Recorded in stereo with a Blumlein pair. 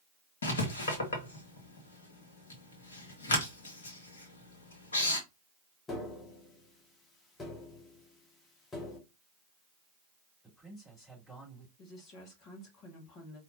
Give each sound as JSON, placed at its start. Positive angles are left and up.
{"t": 0.4, "sound": "writing", "azimuth_deg": 70, "distance_m": 1.3}
{"t": 5.9, "sound": "tapping", "azimuth_deg": 20, "distance_m": 1.1}
{"t": 10.4, "sound": "a man speaking", "azimuth_deg": 10, "distance_m": 3.5}
{"t": 11.8, "sound": "a woman speaking", "azimuth_deg": 30, "distance_m": 1.9}